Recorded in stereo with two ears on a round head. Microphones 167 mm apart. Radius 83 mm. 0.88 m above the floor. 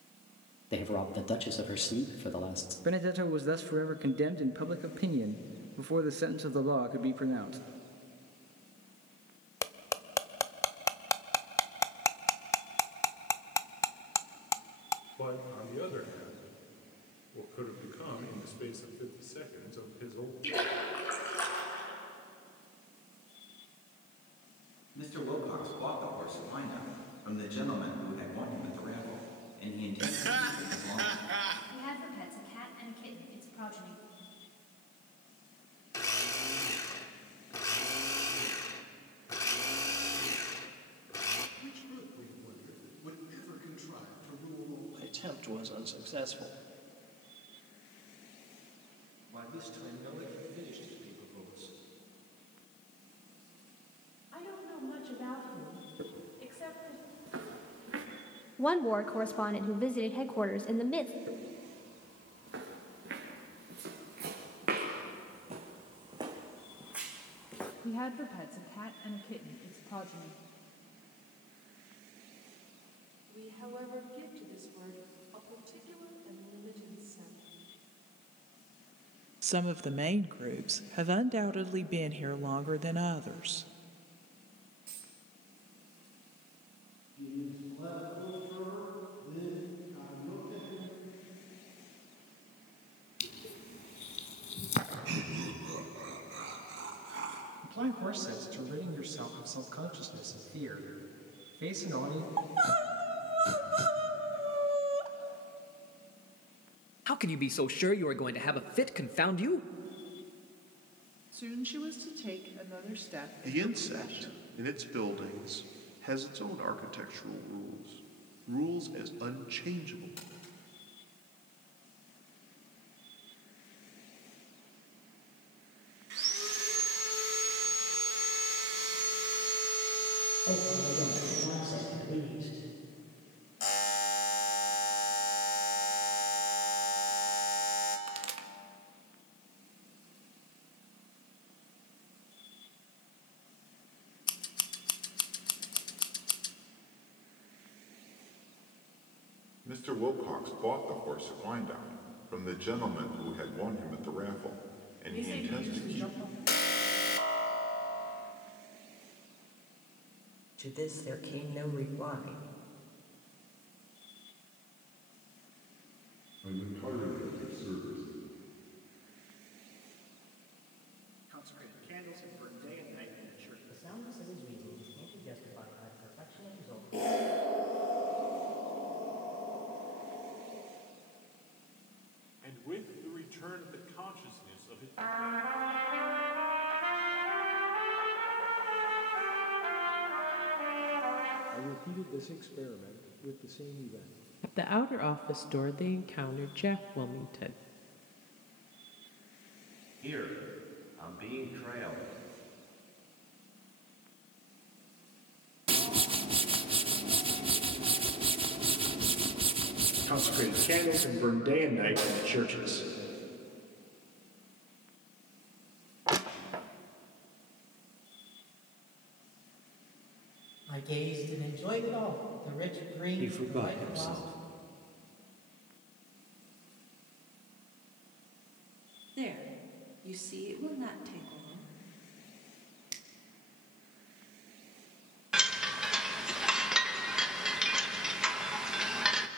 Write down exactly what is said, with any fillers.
They have robbed the Duchess of her seat for the last... Benedetto was thus forever condemned in public opinion before the sentence of the law could be pronounced. But on the other hand, what could have become in the space of fifty seconds of his old... Mister Wilcox bought the horse at Wyandotte from the gentleman who had won him at the raffle, and he intended to keep it as long as... We have for pets a cat and a kitten, its progeny. Which book, we wondered, would never contrive to rule all? The attempt was unsuccessful. By this time, Melick had finished his paper votes. I don't know much about him, except that... One war correspondent who visited headquarters in the midst... We had for pets a cat and a kitten, its progeny. We, however, give to this word a particular and limited sense. Some of the main groups have undoubtedly been here longer than others. Apply horses to ridding yourself of self-consciousness and fear. Face an audience. How can you be so sure you are going to have a fit, confound you? Soon she was to take another step. The insect, in its buildings, has its own architectural rules. Rules as unchangeable. Oh, one second, please. Mister Wilcox bought the horse at Wyandotte from the gentleman who had won him at the raffle, and he intends to keep... To this there came no reply. I'm tired of your service. Consecrated candles have burned day and night in the church. The soundness of his reasons can't be justified by the perfection of his own. And with the return of the consciousness of his... I repeated this experiment with the same event. At the outer office door, they encountered Jack Wilmington. Here, I'm being trailed. Consecrated candles and burned day and night in the churches. I gazed and enjoyed it all. The rich green. He forgot himself. There. You see, it will not take long.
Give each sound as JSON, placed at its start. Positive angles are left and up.
{"t": 0.7, "sound": "a man speaking", "side_deg": 30, "distance_m": 1.5}
{"t": 2.9, "sound": "a man speaking", "side_deg": -60, "distance_m": 0.8}
{"t": 9.6, "sound": "cutlery clinking", "side_deg": 15, "distance_m": 0.5}
{"t": 15.2, "sound": "a man speaking", "side_deg": 60, "distance_m": 3.0}
{"t": 20.4, "sound": "a splash", "side_deg": 15, "distance_m": 6.0}
{"t": 24.9, "sound": "a man speaking", "side_deg": 80, "distance_m": 7.5}
{"t": 30.0, "sound": "laughter", "side_deg": -70, "distance_m": 1.0}
{"t": 31.7, "sound": "a woman speaking", "side_deg": 50, "distance_m": 6.0}
{"t": 35.9, "sound": "a blender", "side_deg": 20, "distance_m": 1.2}
{"t": 41.6, "sound": "a man speaking", "side_deg": 80, "distance_m": 6.5}
{"t": 44.9, "sound": "a man speaking", "side_deg": -30, "distance_m": 1.9}
{"t": 49.3, "sound": "a man speaking", "side_deg": -40, "distance_m": 6.0}
{"t": 54.3, "sound": "a woman speaking", "side_deg": 35, "distance_m": 5.0}
{"t": 56.0, "sound": "footsteps", "side_deg": -60, "distance_m": 5.0}
{"t": 58.6, "sound": "a woman speaking", "side_deg": 5, "distance_m": 0.9}
{"t": 61.3, "sound": "footsteps", "side_deg": -70, "distance_m": 6.0}
{"t": 67.8, "sound": "a woman speaking", "side_deg": 20, "distance_m": 1.2}
{"t": 73.3, "sound": "a woman speaking", "side_deg": -30, "distance_m": 7.0}
{"t": 79.4, "sound": "a woman speaking", "side_deg": -35, "distance_m": 0.6}
{"t": 84.9, "sound": "a dropped coin", "side_deg": -55, "distance_m": 6.0}
{"t": 87.2, "sound": "a man speaking", "side_deg": 80, "distance_m": 10.0}
{"t": 93.2, "sound": "crushing", "side_deg": 40, "distance_m": 1.4}
{"t": 95.0, "sound": "laughter", "side_deg": -65, "distance_m": 6.0}
{"t": 97.6, "sound": "a man speaking", "side_deg": -65, "distance_m": 6.0}
{"t": 102.4, "sound": "crying", "side_deg": -30, "distance_m": 1.1}
{"t": 107.1, "sound": "a man speaking", "side_deg": 50, "distance_m": 0.6}
{"t": 111.3, "sound": "a woman speaking", "side_deg": -10, "distance_m": 1.9}
{"t": 113.4, "sound": "a man speaking", "side_deg": -60, "distance_m": 1.7}
{"t": 120.2, "sound": "crumpling", "side_deg": 30, "distance_m": 5.5}
{"t": 126.1, "sound": "sawing", "side_deg": -65, "distance_m": 4.5}
{"t": 130.5, "sound": "a man speaking", "side_deg": 45, "distance_m": 5.0}
{"t": 133.6, "sound": "a buzzer", "side_deg": 45, "distance_m": 2.0}
{"t": 138.1, "sound": "a pop", "side_deg": -30, "distance_m": 1.4}
{"t": 144.3, "sound": "scissors", "side_deg": 25, "distance_m": 0.6}
{"t": 149.7, "sound": "a man speaking", "side_deg": -10, "distance_m": 3.0}
{"t": 155.1, "sound": "a woman speaking", "side_deg": 10, "distance_m": 4.5}
{"t": 156.5, "sound": "an alarm", "side_deg": 55, "distance_m": 1.0}
{"t": 160.6, "sound": "a woman speaking", "side_deg": 15, "distance_m": 3.0}
{"t": 166.4, "sound": "a man speaking", "side_deg": 15, "distance_m": 10.0}
{"t": 171.3, "sound": "a man speaking", "side_deg": -65, "distance_m": 6.5}
{"t": 173.7, "sound": "a man speaking", "side_deg": 25, "distance_m": 4.0}
{"t": 176.9, "sound": "an explosion", "side_deg": 85, "distance_m": 8.0}
{"t": 182.4, "sound": "a man speaking", "side_deg": 10, "distance_m": 2.5}
{"t": 185.0, "sound": "a trumpet", "side_deg": -35, "distance_m": 3.0}
{"t": 191.5, "sound": "a man speaking", "side_deg": 15, "distance_m": 1.0}
{"t": 194.4, "sound": "a woman speaking", "side_deg": 50, "distance_m": 0.5}
{"t": 200.0, "sound": "a man speaking", "side_deg": -10, "distance_m": 6.0}
{"t": 205.7, "sound": "a whoosh", "side_deg": -30, "distance_m": 0.5}
{"t": 210.1, "sound": "a man speaking", "side_deg": -40, "distance_m": 2.5}
{"t": 212.0, "sound": "a snare drum", "side_deg": -40, "distance_m": 2.5}
{"t": 216.1, "sound": "crushing", "side_deg": -20, "distance_m": 0.7}
{"t": 220.7, "sound": "a man speaking", "side_deg": 25, "distance_m": 4.0}
{"t": 223.2, "sound": "a man speaking", "side_deg": -40, "distance_m": 1.9}
{"t": 229.2, "sound": "a woman speaking", "side_deg": -45, "distance_m": 2.0}
{"t": 232.9, "sound": "a finger snap", "side_deg": -20, "distance_m": 1.2}
{"t": 235.3, "sound": "a chime", "side_deg": -5, "distance_m": 1.1}